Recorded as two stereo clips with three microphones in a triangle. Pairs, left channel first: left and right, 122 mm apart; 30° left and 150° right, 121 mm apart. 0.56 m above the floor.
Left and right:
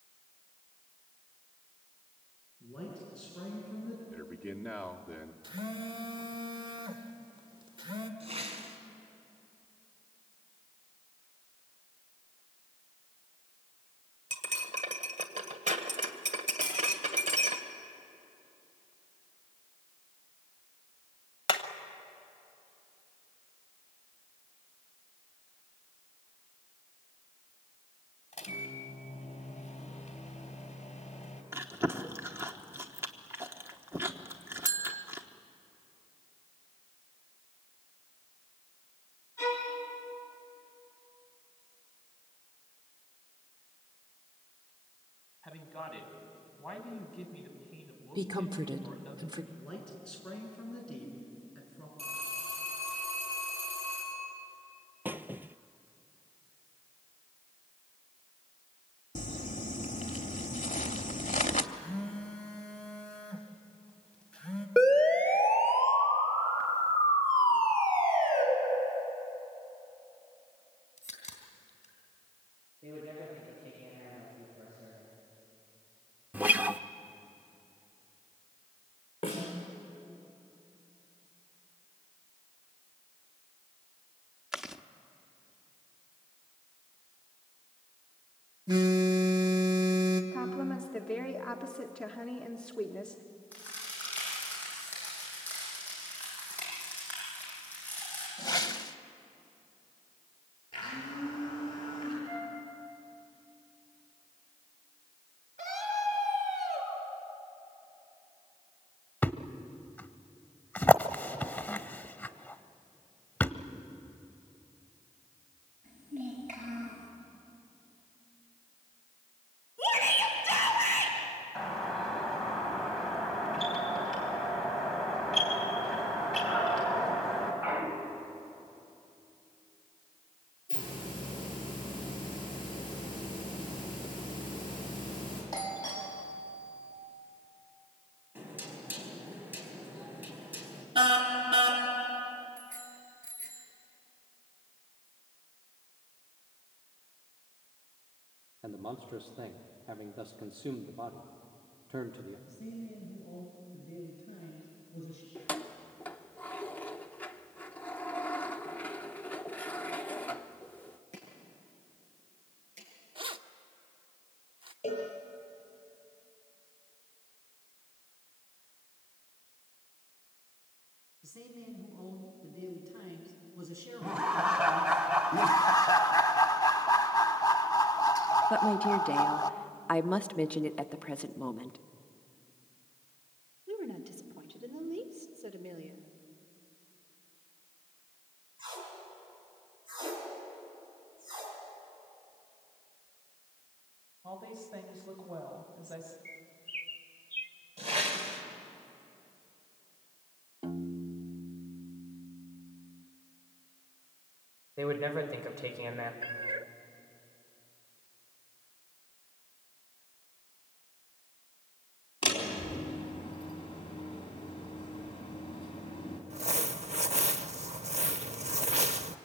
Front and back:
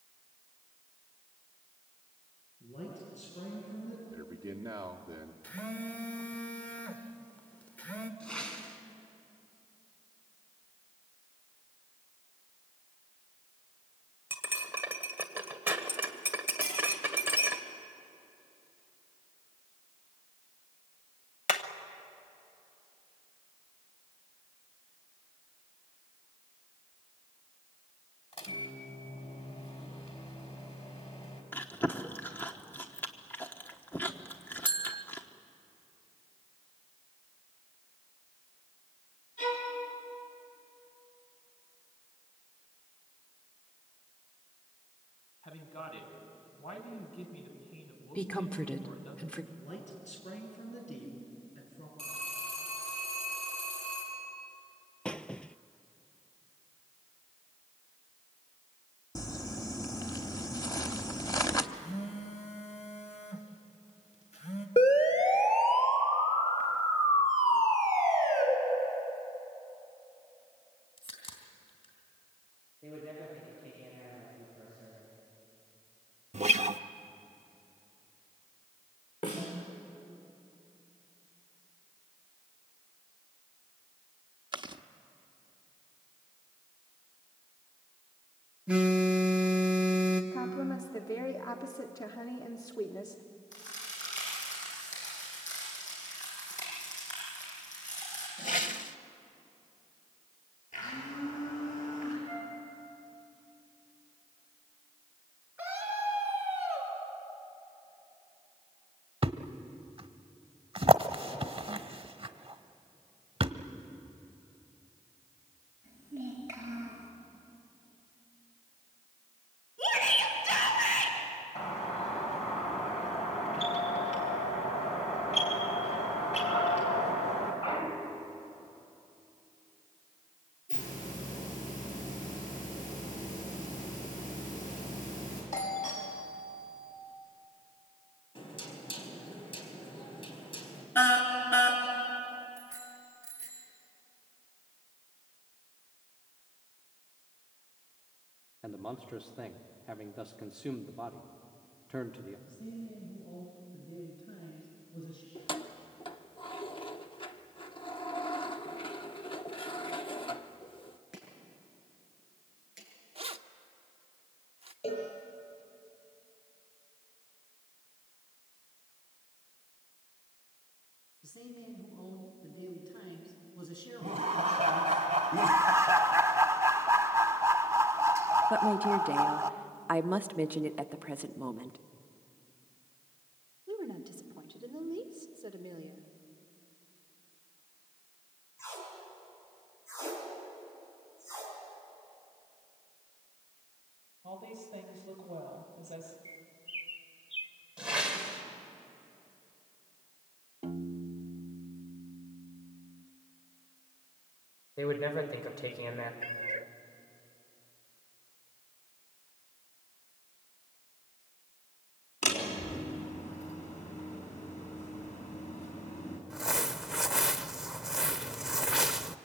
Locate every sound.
2.6 s a man speaking: 5° left, 6.5 m
4.1 s a man speaking: 170° right, 1.1 m
5.4 s a phone buzzing: 45° right, 1.3 m
8.2 s a whoosh: 55° right, 2.5 m
14.3 s cutlery clinking: 75° right, 1.5 m
16.6 s tapping: 30° right, 8 m
21.5 s hammering: 45° left, 1.3 m
28.3 s a microwave: 65° left, 3 m
31.5 s chewing: 35° right, 1.1 m
34.6 s a bell: 95° right, 0.5 m
39.4 s a violin: 20° left, 7 m
45.4 s a man speaking: 5° left, 4 m
48.1 s a woman speaking: 50° right, 1.5 m
49.5 s a man speaking: 5° left, 6.5 m
52.0 s a phone ringing: 55° right, 10 m
55.0 s a squeak: 40° right, 0.5 m
59.1 s crumpling: 90° left, 0.9 m
61.7 s a phone buzzing: 10° left, 2 m
64.8 s a siren: straight ahead, 2 m; by 68.4 s 40° left, 6.5 m
71.0 s a crack: 70° left, 3.5 m
72.8 s a man speaking: 55° right, 10 m
76.3 s a guitar: 165° right, 0.6 m
79.2 s a snare drum: 45° left, 7 m
84.5 s chewing: 175° right, 0.8 m
88.7 s a phone buzzing: 75° right, 1.5 m
90.3 s a woman speaking: 15° left, 1.1 m
93.5 s a crack: 15° left, 9.5 m
98.4 s a whoosh: 35° left, 0.9 m
100.7 s a blender: 40° left, 9.5 m
102.2 s a flute: 30° left, 9 m
105.6 s a scream: 75° right, 8.5 m
109.2 s a thud: 170° left, 0.9 m
115.8 s a child speaking: 85° right, 7.5 m
119.8 s a shout: 20° left, 4.5 m
121.5 s a doorbell: straight ahead, 5 m
127.6 s a clunk: 15° right, 3 m
130.7 s a hiss: 40° left, 8 m
135.5 s a doorbell: 35° left, 6.5 m
138.3 s knocking: 15° right, 4 m
140.9 s a car horn: 45° right, 3.5 m
142.6 s a bicycle bell: 80° right, 7.5 m
148.6 s a man speaking: 70° right, 1.0 m
152.5 s a man speaking: 70° left, 3.5 m
155.3 s keys jangling: 20° left, 0.7 m
161.1 s chopping: 65° right, 7.5 m
163.2 s keys jangling: 125° right, 0.7 m
164.8 s a cowbell: 65° left, 6.5 m
171.2 s a man speaking: 25° right, 5 m
174.0 s laughter: 155° right, 1.6 m
175.3 s laughter: 145° left, 1.1 m
178.5 s a woman speaking: 155° left, 0.6 m
183.7 s a woman speaking: 100° right, 1.6 m
188.6 s tape being pulled: 40° right, 6 m
194.2 s a woman speaking: 140° right, 2 m
196.2 s a bird: 20° left, 0.8 m
197.8 s a whoosh: 70° right, 3 m
200.6 s a piano: 130° right, 0.7 m
204.8 s a man speaking: 25° right, 2.5 m
206.2 s a cat meowing: 140° right, 0.6 m
212.2 s a door slam: 45° left, 3.5 m
216.3 s crumpling: 65° right, 0.7 m